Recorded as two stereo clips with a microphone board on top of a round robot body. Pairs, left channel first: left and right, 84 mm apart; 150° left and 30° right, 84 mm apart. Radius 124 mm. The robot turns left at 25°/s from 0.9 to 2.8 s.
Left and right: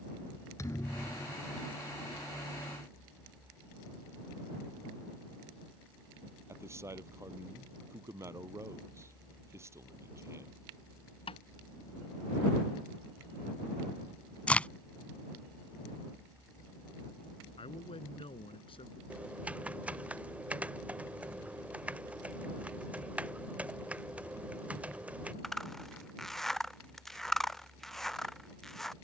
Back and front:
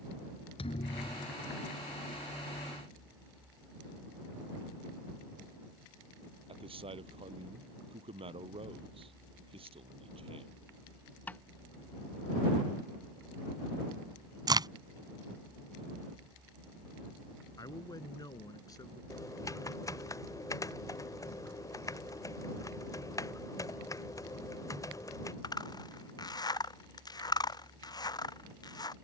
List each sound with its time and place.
0.6 s a thud: 145° left; by 1.6 s 130° left
6.5 s a man speaking: 30° right
11.3 s tapping: 80° left
14.5 s a crack: 15° left
17.6 s a man speaking: 105° left
19.1 s typing on a keyboard: 165° right
25.4 s a zipper: 175° left